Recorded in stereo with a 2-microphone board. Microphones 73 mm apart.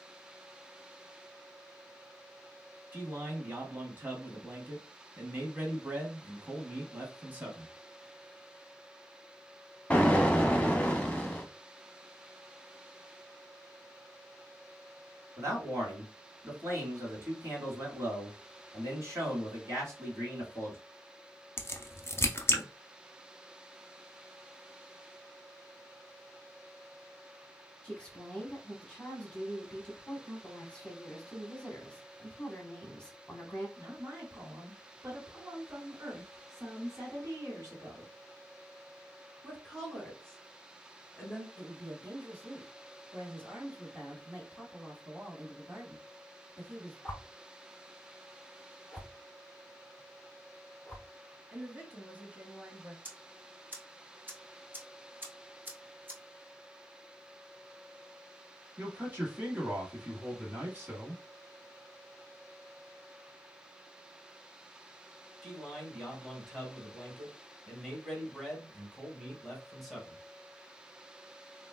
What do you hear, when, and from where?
2.9 s a man speaking: 25° right (ahead or behind), 1.1 m
9.9 s an explosion: 15° left (ahead or behind), 0.6 m
15.4 s a man speaking: 40° right (ahead or behind), 1.5 m
21.6 s a crack: 35° left (ahead or behind), 0.5 m
27.8 s a woman speaking: 15° left (ahead or behind), 1.2 m
33.8 s a woman speaking: 40° right (ahead or behind), 1.7 m
39.4 s a woman speaking: 5° left (ahead or behind), 1.7 m
41.6 s a woman speaking: 25° right (ahead or behind), 1.4 m
47.0 s a whoosh: 15° left (ahead or behind), 0.6 m
51.5 s a woman speaking: 20° right (ahead or behind), 1.1 m
53.0 s ticking: 25° right (ahead or behind), 0.8 m
58.8 s a man speaking: 30° right (ahead or behind), 1.4 m
65.4 s a man speaking: centre (ahead or behind), 1.1 m